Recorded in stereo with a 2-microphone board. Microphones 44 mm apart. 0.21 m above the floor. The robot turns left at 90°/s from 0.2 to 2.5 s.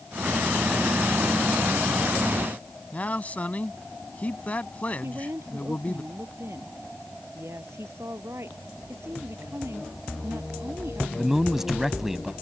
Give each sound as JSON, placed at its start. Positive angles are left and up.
{"t": 2.9, "sound": "a man speaking", "side_deg": 35}
{"t": 5.0, "sound": "a woman speaking", "side_deg": -75}
{"t": 11.2, "sound": "a man speaking", "side_deg": -10}